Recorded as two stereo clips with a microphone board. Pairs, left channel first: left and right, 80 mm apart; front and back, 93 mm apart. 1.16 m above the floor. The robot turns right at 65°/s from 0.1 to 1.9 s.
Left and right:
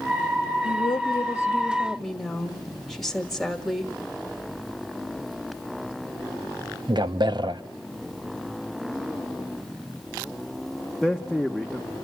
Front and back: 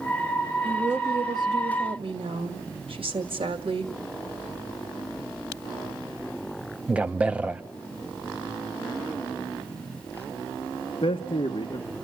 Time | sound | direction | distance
0.6 | a woman speaking | 105° left | 2.5 m
6.9 | a man speaking | 105° right | 0.6 m
11.0 | a man speaking | 5° right | 1.1 m